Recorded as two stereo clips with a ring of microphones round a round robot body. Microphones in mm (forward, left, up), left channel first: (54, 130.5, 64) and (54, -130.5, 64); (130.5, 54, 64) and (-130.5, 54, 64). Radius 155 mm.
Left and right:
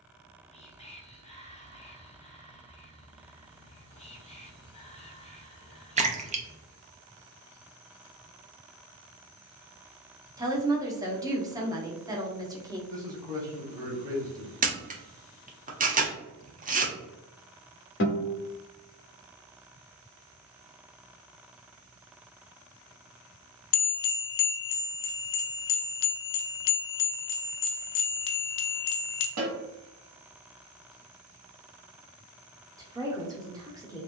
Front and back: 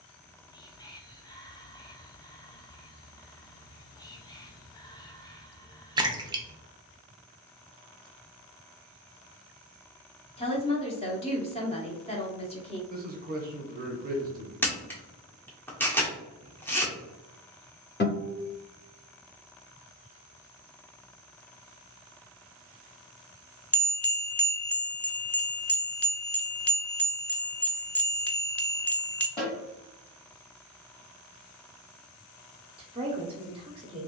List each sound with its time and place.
0.1 s whispering: 60° left, 1.0 m
6.0 s a splash: 120° right, 0.7 m
10.4 s a woman speaking: 30° right, 1.1 m
12.9 s a man speaking: 160° right, 1.1 m
14.6 s a camera shutter: 75° right, 0.9 m
18.0 s a guitar: 50° left, 1.1 m
23.7 s a bell: 85° left, 0.6 m
29.4 s a snare drum: 80° right, 1.8 m
32.8 s a woman speaking: 145° right, 0.8 m